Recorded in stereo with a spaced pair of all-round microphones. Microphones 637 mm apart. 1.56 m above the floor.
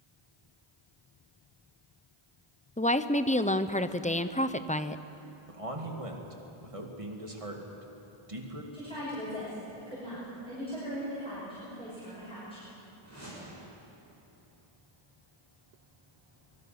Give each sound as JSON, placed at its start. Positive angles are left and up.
{"t": 2.8, "sound": "a woman speaking", "side_deg": 10, "distance_m": 0.6}
{"t": 5.5, "sound": "a man speaking", "side_deg": -60, "distance_m": 2.5}
{"t": 8.7, "sound": "a woman speaking", "side_deg": 10, "distance_m": 6.0}
{"t": 13.0, "sound": "a whoosh", "side_deg": -25, "distance_m": 6.0}